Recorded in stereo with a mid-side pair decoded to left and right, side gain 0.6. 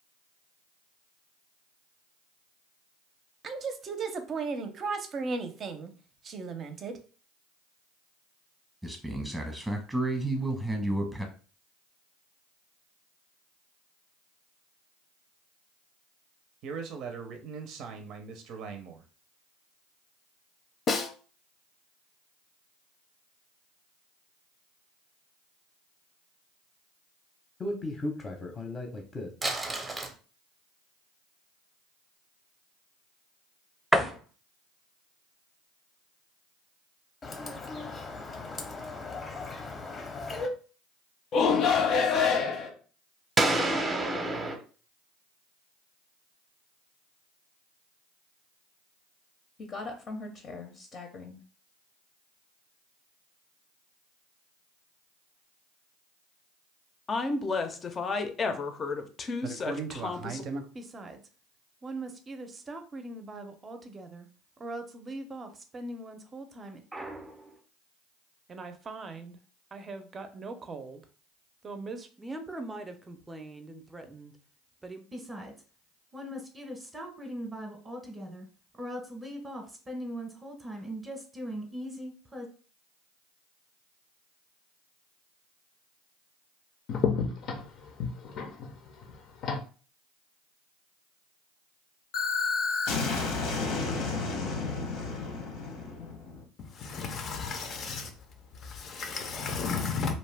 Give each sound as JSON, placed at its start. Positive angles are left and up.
{"t": 3.4, "sound": "a woman speaking", "azimuth_deg": -40, "distance_m": 0.6}
{"t": 8.8, "sound": "a man speaking", "azimuth_deg": -5, "distance_m": 0.9}
{"t": 16.6, "sound": "a man speaking", "azimuth_deg": -60, "distance_m": 0.5}
{"t": 20.9, "sound": "a snare drum", "azimuth_deg": 45, "distance_m": 0.6}
{"t": 27.6, "sound": "a man speaking", "azimuth_deg": 30, "distance_m": 0.7}
{"t": 29.4, "sound": "crumpling", "azimuth_deg": -20, "distance_m": 0.6}
{"t": 33.9, "sound": "a door slam", "azimuth_deg": 0, "distance_m": 0.7}
{"t": 37.2, "sound": "a bird", "azimuth_deg": 30, "distance_m": 0.6}
{"t": 41.3, "sound": "a shout", "azimuth_deg": 50, "distance_m": 0.7}
{"t": 43.4, "sound": "a gunshot", "azimuth_deg": -20, "distance_m": 0.7}
{"t": 49.6, "sound": "a woman speaking", "azimuth_deg": 40, "distance_m": 0.6}
{"t": 57.1, "sound": "a woman speaking", "azimuth_deg": 35, "distance_m": 0.5}
{"t": 59.4, "sound": "a man speaking", "azimuth_deg": -55, "distance_m": 0.6}
{"t": 60.8, "sound": "a woman speaking", "azimuth_deg": -25, "distance_m": 0.6}
{"t": 66.9, "sound": "a clunk", "azimuth_deg": -5, "distance_m": 0.5}
{"t": 68.5, "sound": "a woman speaking", "azimuth_deg": -30, "distance_m": 0.5}
{"t": 72.2, "sound": "a woman speaking", "azimuth_deg": -10, "distance_m": 0.5}
{"t": 75.1, "sound": "a woman speaking", "azimuth_deg": -15, "distance_m": 0.8}
{"t": 86.9, "sound": "a crack", "azimuth_deg": 60, "distance_m": 0.6}
{"t": 92.1, "sound": "an explosion", "azimuth_deg": 70, "distance_m": 0.8}
{"t": 96.6, "sound": "a sliding door", "azimuth_deg": 50, "distance_m": 0.5}